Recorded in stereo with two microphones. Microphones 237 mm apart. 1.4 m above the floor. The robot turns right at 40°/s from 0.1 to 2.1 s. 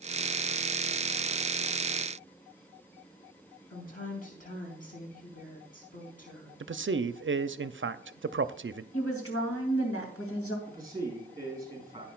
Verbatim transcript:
To perceive is, in fact, the property of it. He was drawing the net with his own. To perceive is, in fact,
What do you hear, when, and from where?
3.7 s a woman speaking: 35° left (ahead or behind), 5 m
6.6 s a man speaking: 55° right (ahead or behind), 0.5 m
8.9 s a woman speaking: 70° left (ahead or behind), 2.5 m
10.7 s a man speaking: 15° right (ahead or behind), 5 m